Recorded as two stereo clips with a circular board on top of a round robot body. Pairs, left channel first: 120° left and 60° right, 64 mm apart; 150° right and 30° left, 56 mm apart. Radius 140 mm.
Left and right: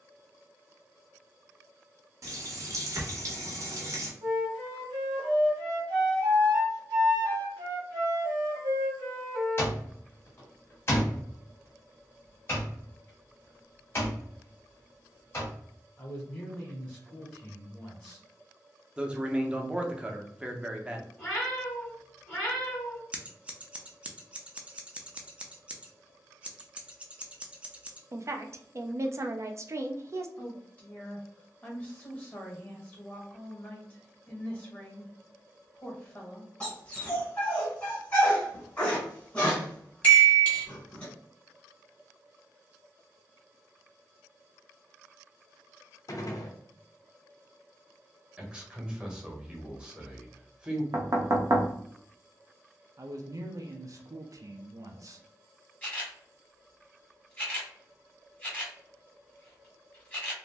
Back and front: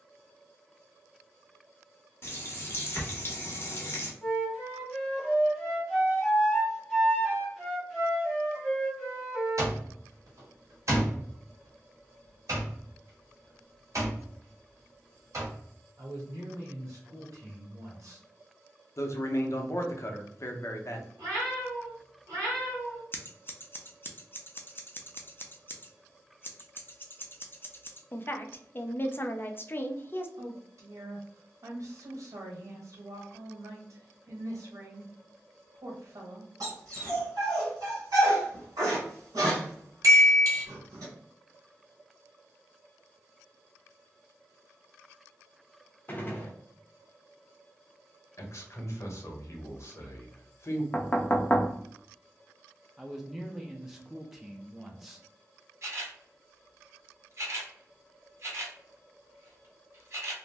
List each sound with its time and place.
2.2 s a running tap: 100° right, 0.7 m
4.2 s a flute: 60° right, 1.2 m
9.6 s an alarm clock: 65° left, 1.2 m
16.0 s a man speaking: 60° left, 1.4 m
19.0 s a man speaking: 130° right, 0.7 m
21.2 s a cat meowing: 50° left, 1.3 m
23.1 s scissors: 125° right, 0.7 m
28.1 s a woman speaking: 100° right, 0.5 m
30.4 s a woman speaking: 55° left, 1.4 m
36.6 s a dog barking: 50° left, 1.5 m
40.0 s a chime: 55° left, 1.4 m
46.1 s a gunshot: 155° left, 0.6 m
48.4 s a man speaking: 135° right, 1.1 m
50.9 s knocking: 90° right, 0.7 m
53.0 s a man speaking: 55° right, 0.6 m
55.8 s a camera shutter: 55° left, 1.6 m